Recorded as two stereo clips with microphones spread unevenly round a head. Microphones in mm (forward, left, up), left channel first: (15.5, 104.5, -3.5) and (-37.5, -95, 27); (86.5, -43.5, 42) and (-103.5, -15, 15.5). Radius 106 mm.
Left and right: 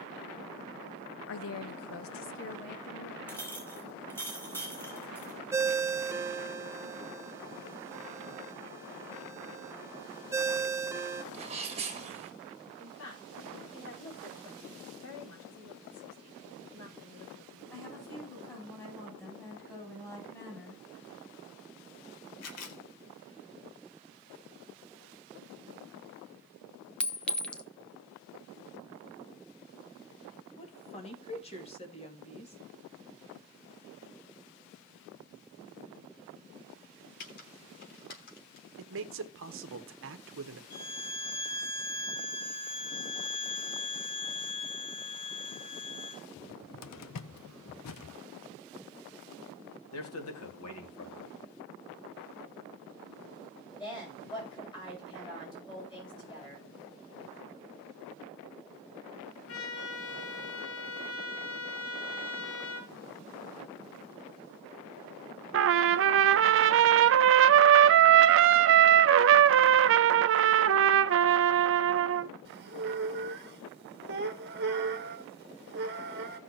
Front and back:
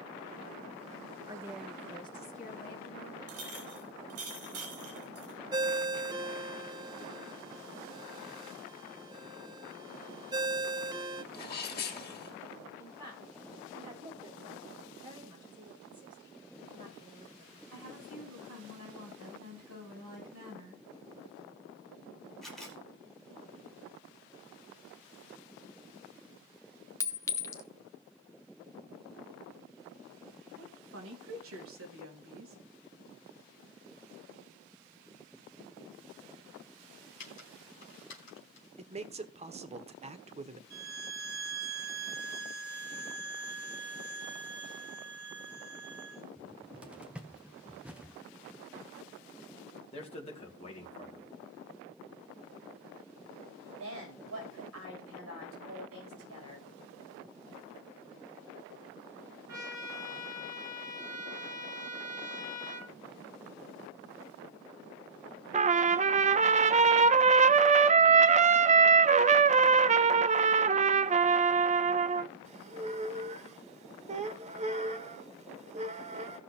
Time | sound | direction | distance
1.3 | a woman speaking | 95° left | 0.6 m
3.3 | a clink | 155° left | 5 m
5.5 | a ringtone | 130° right | 0.6 m
11.3 | a sneeze | 50° right | 1.7 m
12.8 | a woman speaking | 100° left | 4.5 m
17.7 | a woman speaking | 155° left | 8 m
22.4 | a camera shutter | 80° left | 1.8 m
27.0 | a clink | 25° right | 0.6 m
30.6 | a woman speaking | 140° left | 2 m
37.2 | typing on a keyboard | 30° left | 3.5 m
38.8 | a man speaking | 130° right | 1.1 m
40.7 | a violin | 130° left | 4.5 m
46.4 | a cupboard door | 85° left | 0.8 m
49.9 | a man speaking | 55° left | 2.5 m
53.8 | a woman speaking | 145° left | 9.5 m
59.5 | a trumpet | 95° left | 5 m
65.5 | a trumpet | 135° right | 0.6 m
72.5 | a squeak | 130° right | 1.2 m